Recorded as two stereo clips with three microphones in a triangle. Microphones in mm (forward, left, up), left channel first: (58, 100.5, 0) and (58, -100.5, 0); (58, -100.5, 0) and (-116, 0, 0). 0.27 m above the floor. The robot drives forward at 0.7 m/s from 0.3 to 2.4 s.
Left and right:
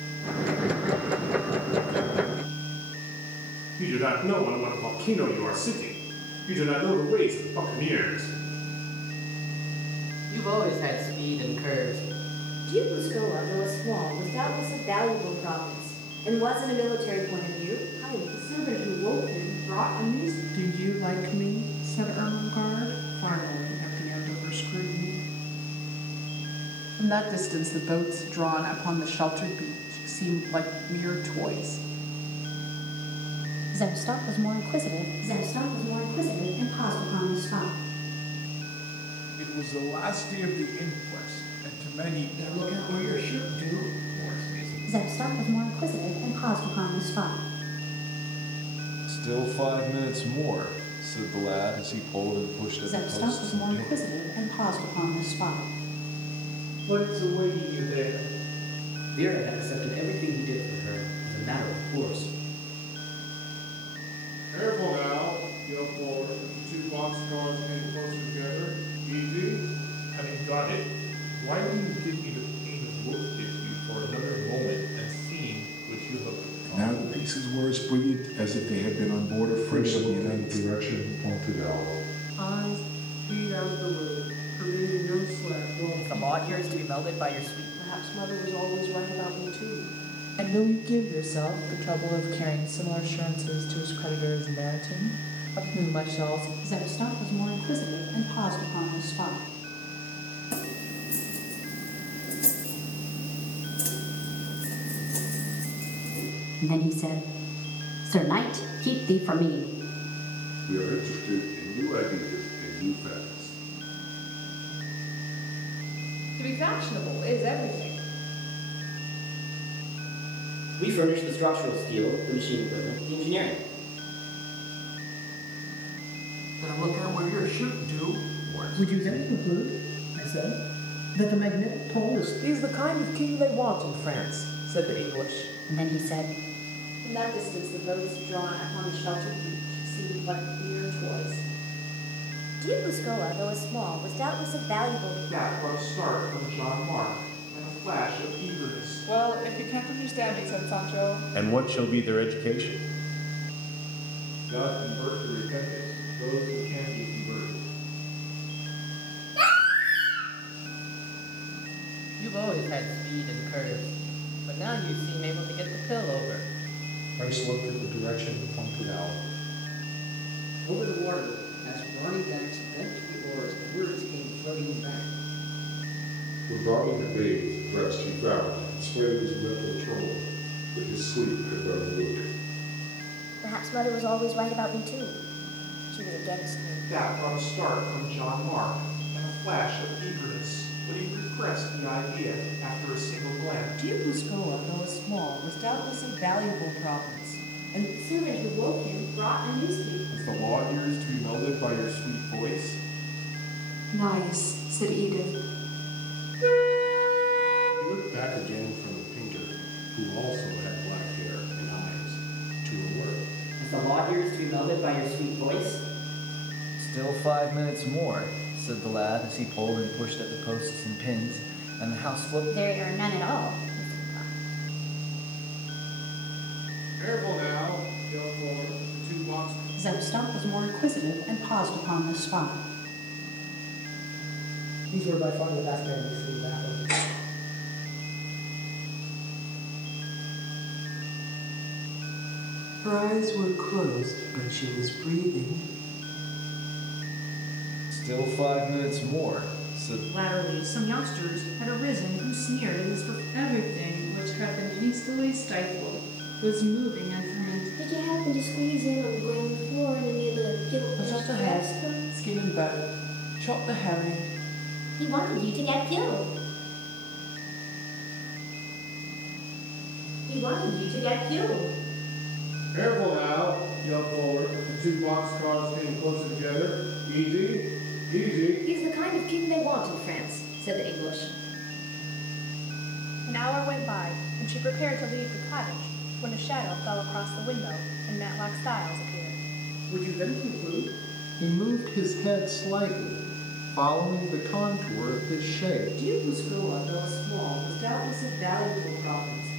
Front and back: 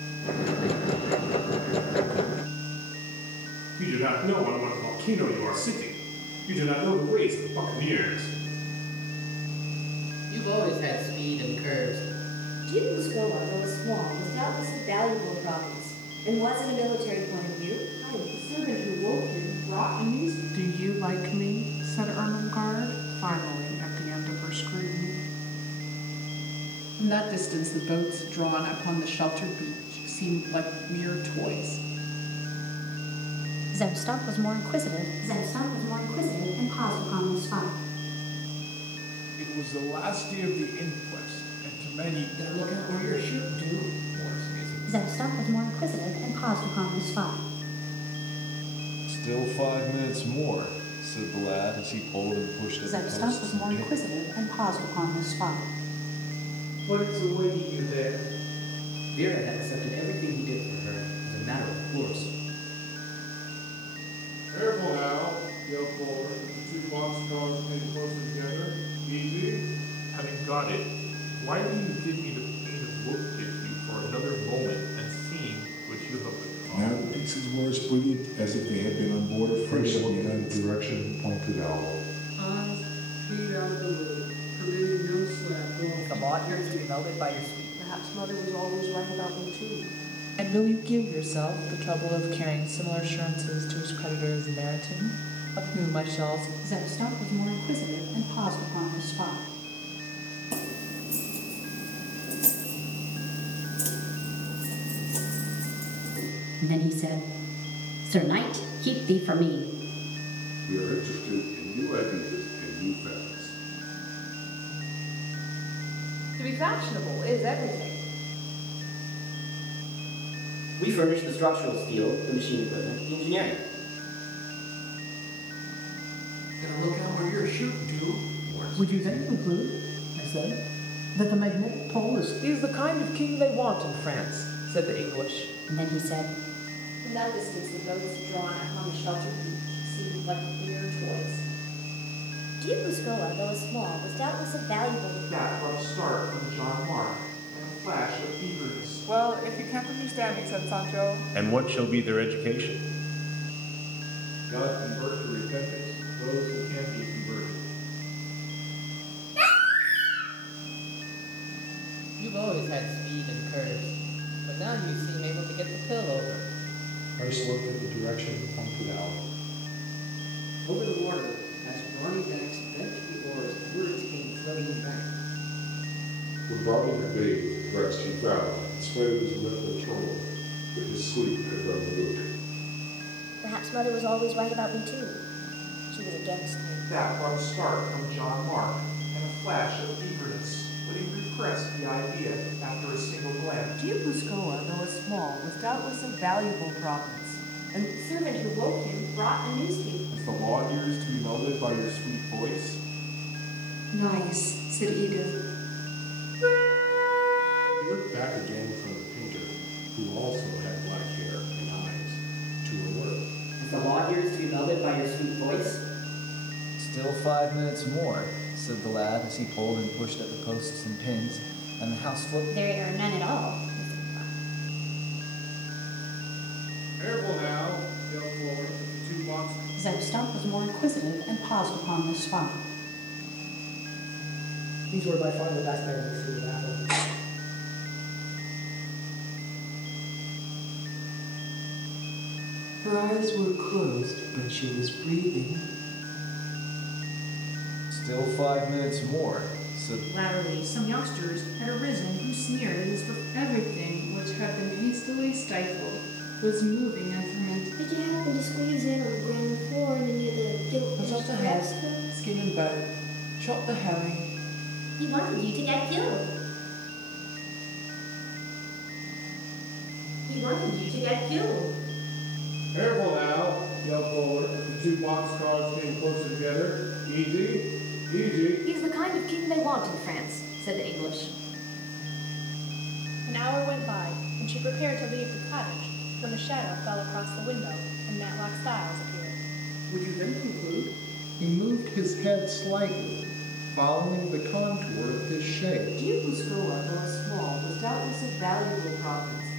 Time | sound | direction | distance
3.8 | a man speaking | 165° right | 4 m
10.3 | a man speaking | 20° right | 2.5 m
12.7 | a woman speaking | 170° right | 5.5 m
18.3 | a woman speaking | 165° right | 5 m
20.5 | a woman speaking | 65° left | 1.7 m
27.0 | a woman speaking | 20° right | 1.3 m
33.7 | a woman speaking | 120° right | 1.0 m
35.2 | a woman speaking | 130° right | 3.5 m
39.4 | a man speaking | 35° left | 1.5 m
42.4 | a man speaking | 55° right | 4.5 m
44.9 | a woman speaking | 130° right | 1.4 m
49.1 | a man speaking | 45° right | 1.2 m
52.9 | a woman speaking | 85° left | 1.8 m
56.9 | a man speaking | 85° right | 6 m
59.2 | a man speaking | 65° right | 3.5 m
64.5 | a man speaking | 90° right | 4.5 m
70.1 | a man speaking | 110° right | 3 m
76.7 | a man speaking | 5° left | 1.5 m
79.7 | a man speaking | 110° right | 1.7 m
82.4 | a woman speaking | 165° left | 3.5 m
86.0 | a man speaking | straight behind | 1.2 m
87.8 | a woman speaking | 35° left | 1.7 m
90.4 | a woman speaking | 65° left | 1.0 m
96.6 | a woman speaking | 125° left | 1.8 m
100.5 | keys jangling | 105° left | 1.5 m
106.6 | a woman speaking | 160° left | 1.6 m
110.7 | a man speaking | 150° right | 3 m
116.4 | a woman speaking | 75° left | 2 m
120.8 | a man speaking | 50° right | 3.5 m
126.6 | a man speaking | 25° right | 2.5 m
128.8 | a man speaking | 90° left | 2 m
132.4 | a woman speaking | 135° right | 1.0 m
135.7 | a woman speaking | 165° left | 1.3 m
137.0 | a woman speaking | 155° right | 5 m
142.6 | a woman speaking | 35° right | 1.4 m
145.3 | a man speaking | 145° right | 2.5 m
149.1 | a woman speaking | 80° left | 1.3 m
151.3 | a man speaking | 85° left | 0.9 m
154.5 | a man speaking | 115° right | 6.5 m
159.4 | a baby crying | 155° right | 2.5 m
162.2 | a man speaking | 160° left | 1.0 m
167.2 | a man speaking | 35° right | 1.6 m
170.7 | a man speaking | 65° right | 2.5 m
176.5 | a man speaking | 70° right | 6 m
183.4 | a woman speaking | 130° left | 0.9 m
186.9 | a man speaking | 135° right | 6 m
193.8 | a woman speaking | 75° left | 1.3 m
197.9 | a woman speaking | 115° right | 6 m
200.1 | a man speaking | 105° left | 1.9 m
203.9 | a woman speaking | 25° right | 2.5 m
206.4 | a flute | 135° right | 4.5 m
207.8 | a man speaking | 120° left | 1.8 m
213.6 | a man speaking | 70° right | 5.5 m
216.8 | a man speaking | 25° right | 1.1 m
222.5 | a woman speaking | 140° left | 1.0 m
227.0 | a man speaking | 110° right | 3.5 m
229.8 | a woman speaking | 65° right | 1.8 m
234.9 | a man speaking | 120° right | 5 m
236.9 | tearing paper | 60° left | 2 m
242.8 | a woman speaking | 165° right | 2 m
247.9 | a man speaking | 75° right | 1.9 m
250.1 | a woman speaking | 50° right | 2.5 m
253.3 | a woman speaking | 70° right | 4 m
257.8 | a woman speaking | 155° right | 3.5 m
261.0 | a woman speaking | 130° left | 1.4 m
265.0 | a woman speaking | 150° left | 3 m
270.3 | a woman speaking | 155° left | 2.5 m
272.7 | a man speaking | 85° right | 4 m
278.6 | a woman speaking | 125° right | 2.5 m
283.3 | a woman speaking | 145° left | 1.2 m
289.9 | a man speaking | 175° right | 4 m
291.4 | a woman speaking | 155° left | 1.9 m
296.0 | a woman speaking | 95° right | 2.5 m